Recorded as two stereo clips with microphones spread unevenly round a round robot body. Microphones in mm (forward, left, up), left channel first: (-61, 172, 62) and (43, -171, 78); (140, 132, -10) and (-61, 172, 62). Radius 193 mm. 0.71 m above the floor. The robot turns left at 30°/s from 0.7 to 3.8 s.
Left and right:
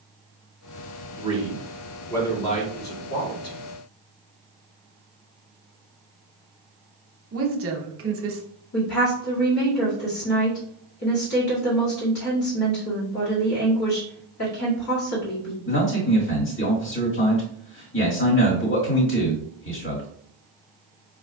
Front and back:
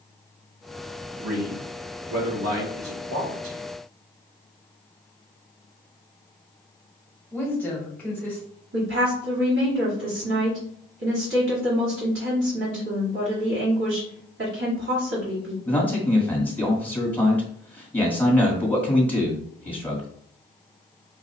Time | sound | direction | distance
1.2 | a man speaking | 140° right | 1.4 m
7.3 | a woman speaking | 55° right | 1.0 m
8.7 | a woman speaking | 140° left | 2 m
15.7 | a man speaking | 60° left | 1.9 m